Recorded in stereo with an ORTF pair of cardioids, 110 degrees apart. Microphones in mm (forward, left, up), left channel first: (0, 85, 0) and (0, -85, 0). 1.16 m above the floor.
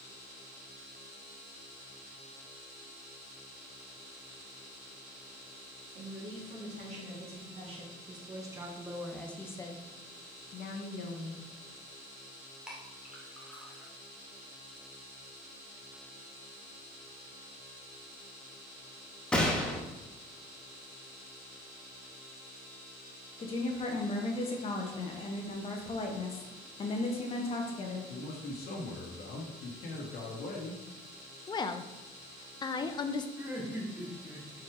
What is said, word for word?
In relief from the tension of his confession, his voice dropped lower as he said, "Now you know me." The junior partner murmured his acknowledgement of Henry Dunbar's politeness, and then the two men talked together. He must be somewhere around. He can't have got away. Well, I understand.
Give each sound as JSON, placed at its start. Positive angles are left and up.
{"t": 6.0, "sound": "a woman speaking", "azimuth_deg": -50, "distance_m": 2.5}
{"t": 12.7, "sound": "a clink", "azimuth_deg": -5, "distance_m": 2.0}
{"t": 19.3, "sound": "a gunshot", "azimuth_deg": 5, "distance_m": 1.1}
{"t": 23.4, "sound": "a woman speaking", "azimuth_deg": 35, "distance_m": 1.5}
{"t": 28.1, "sound": "a man speaking", "azimuth_deg": 70, "distance_m": 1.6}
{"t": 31.5, "sound": "a woman speaking", "azimuth_deg": 25, "distance_m": 0.6}
{"t": 33.4, "sound": "laughter", "azimuth_deg": -15, "distance_m": 2.0}